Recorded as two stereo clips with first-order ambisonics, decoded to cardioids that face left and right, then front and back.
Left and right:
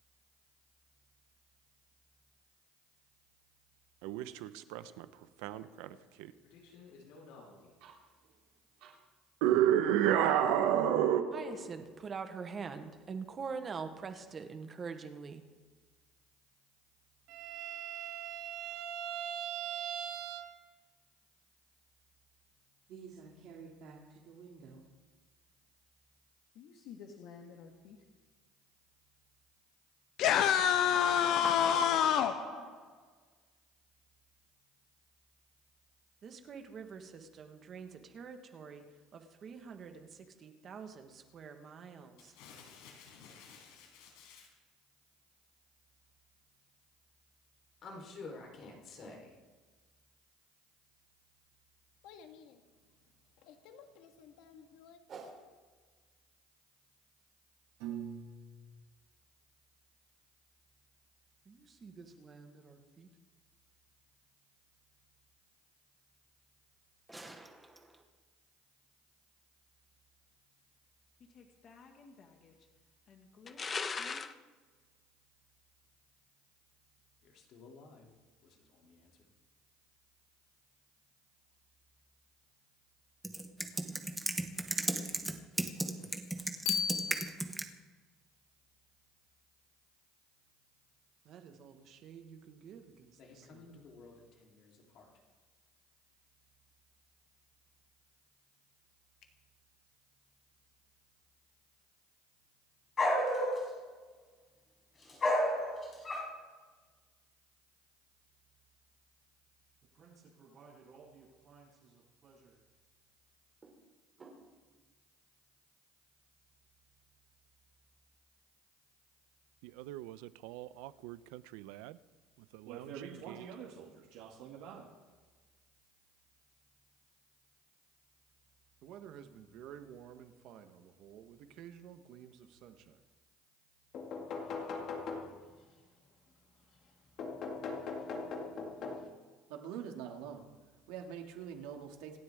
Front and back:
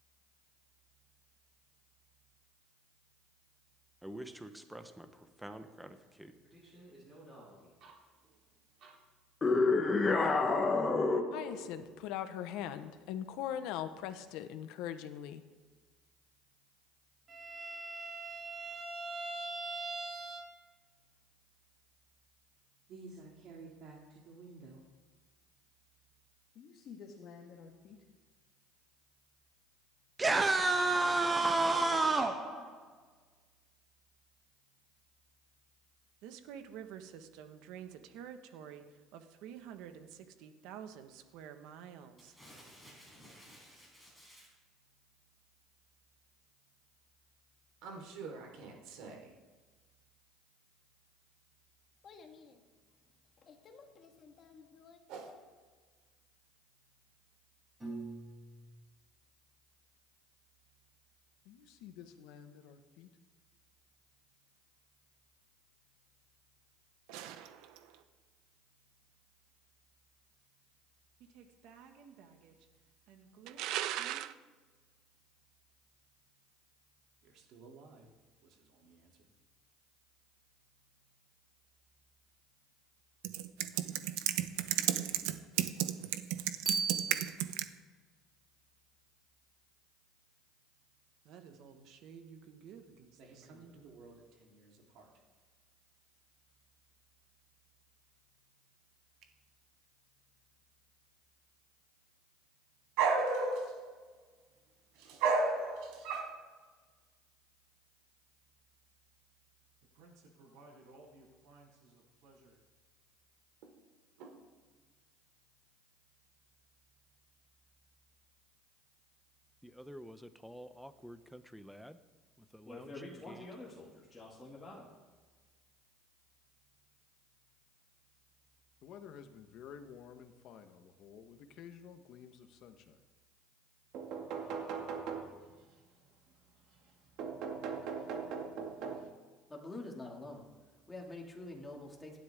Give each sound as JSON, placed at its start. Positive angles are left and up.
{"t": 4.0, "sound": "a man speaking", "azimuth_deg": -95, "distance_m": 1.0}
{"t": 6.4, "sound": "a man speaking", "azimuth_deg": 100, "distance_m": 10.0}
{"t": 7.8, "sound": "ticking", "azimuth_deg": -130, "distance_m": 3.5}
{"t": 9.4, "sound": "a scream", "azimuth_deg": -75, "distance_m": 1.2}
{"t": 11.3, "sound": "a woman speaking", "azimuth_deg": -20, "distance_m": 1.1}
{"t": 17.3, "sound": "a violin", "azimuth_deg": -115, "distance_m": 1.6}
{"t": 22.9, "sound": "a woman speaking", "azimuth_deg": -135, "distance_m": 2.5}
{"t": 26.6, "sound": "a man speaking", "azimuth_deg": 55, "distance_m": 1.7}
{"t": 30.2, "sound": "a scream", "azimuth_deg": 105, "distance_m": 0.7}
{"t": 36.2, "sound": "a woman speaking", "azimuth_deg": -155, "distance_m": 1.5}
{"t": 42.2, "sound": "crumpling", "azimuth_deg": 95, "distance_m": 4.0}
{"t": 47.8, "sound": "a woman speaking", "azimuth_deg": 145, "distance_m": 4.0}
{"t": 52.0, "sound": "a child speaking", "azimuth_deg": 60, "distance_m": 1.7}
{"t": 55.1, "sound": "a whoosh", "azimuth_deg": -150, "distance_m": 3.5}
{"t": 57.8, "sound": "a piano", "azimuth_deg": -100, "distance_m": 7.0}
{"t": 61.5, "sound": "a man speaking", "azimuth_deg": -20, "distance_m": 1.4}
{"t": 67.1, "sound": "a gunshot", "azimuth_deg": -175, "distance_m": 1.1}
{"t": 71.2, "sound": "a woman speaking", "azimuth_deg": 145, "distance_m": 1.9}
{"t": 73.5, "sound": "crushing", "azimuth_deg": 155, "distance_m": 0.6}
{"t": 77.2, "sound": "a man speaking", "azimuth_deg": 135, "distance_m": 3.0}
{"t": 83.2, "sound": "typing on a keyboard", "azimuth_deg": -175, "distance_m": 0.9}
{"t": 86.7, "sound": "a bicycle bell", "azimuth_deg": 115, "distance_m": 2.5}
{"t": 91.2, "sound": "a woman speaking", "azimuth_deg": -140, "distance_m": 1.6}
{"t": 93.2, "sound": "a man speaking", "azimuth_deg": 140, "distance_m": 3.5}
{"t": 99.2, "sound": "a finger snap", "azimuth_deg": 130, "distance_m": 1.6}
{"t": 103.0, "sound": "a dog barking", "azimuth_deg": 160, "distance_m": 4.0}
{"t": 109.8, "sound": "a man speaking", "azimuth_deg": -150, "distance_m": 9.5}
{"t": 113.6, "sound": "dishes clattering", "azimuth_deg": -160, "distance_m": 3.0}
{"t": 119.6, "sound": "a man speaking", "azimuth_deg": -90, "distance_m": 0.6}
{"t": 122.7, "sound": "a man speaking", "azimuth_deg": -85, "distance_m": 2.5}
{"t": 128.8, "sound": "a man speaking", "azimuth_deg": -45, "distance_m": 1.2}
{"t": 133.9, "sound": "knocking", "azimuth_deg": 140, "distance_m": 2.0}
{"t": 139.5, "sound": "a man speaking", "azimuth_deg": -85, "distance_m": 2.5}